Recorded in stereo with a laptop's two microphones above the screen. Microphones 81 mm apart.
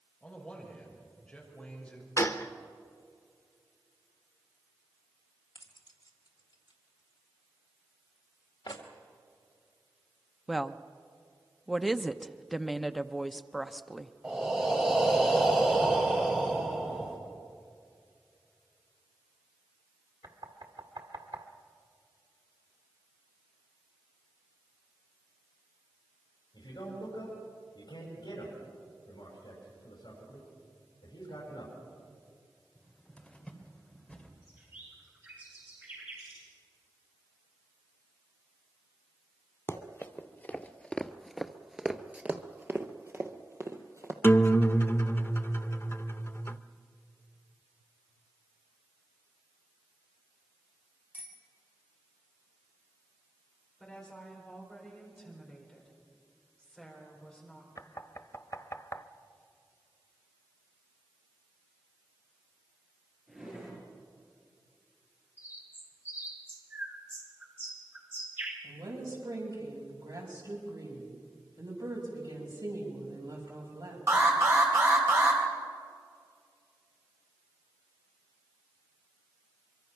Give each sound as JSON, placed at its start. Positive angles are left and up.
{"t": 0.2, "sound": "a man speaking", "side_deg": 10, "distance_m": 5.5}
{"t": 2.2, "sound": "a gunshot", "side_deg": 40, "distance_m": 1.1}
{"t": 5.5, "sound": "keys jangling", "side_deg": 70, "distance_m": 2.0}
{"t": 10.5, "sound": "a woman speaking", "side_deg": 0, "distance_m": 0.6}
{"t": 14.2, "sound": "breathing", "side_deg": -20, "distance_m": 3.0}
{"t": 20.2, "sound": "knocking", "side_deg": -75, "distance_m": 1.9}
{"t": 26.5, "sound": "a man speaking", "side_deg": 70, "distance_m": 5.5}
{"t": 32.8, "sound": "a cupboard door", "side_deg": 15, "distance_m": 2.0}
{"t": 34.4, "sound": "a bird", "side_deg": -35, "distance_m": 8.5}
{"t": 39.7, "sound": "running footsteps", "side_deg": 30, "distance_m": 1.4}
{"t": 44.2, "sound": "a guitar", "side_deg": 30, "distance_m": 0.6}
{"t": 51.1, "sound": "a bicycle bell", "side_deg": -25, "distance_m": 3.0}
{"t": 53.8, "sound": "a woman speaking", "side_deg": 5, "distance_m": 4.0}
{"t": 57.8, "sound": "knocking", "side_deg": 40, "distance_m": 1.0}
{"t": 63.3, "sound": "a drawer", "side_deg": -20, "distance_m": 9.5}
{"t": 65.4, "sound": "a bird", "side_deg": -25, "distance_m": 2.5}
{"t": 68.6, "sound": "a woman speaking", "side_deg": -60, "distance_m": 6.0}
{"t": 74.1, "sound": "an alarm", "side_deg": -40, "distance_m": 3.0}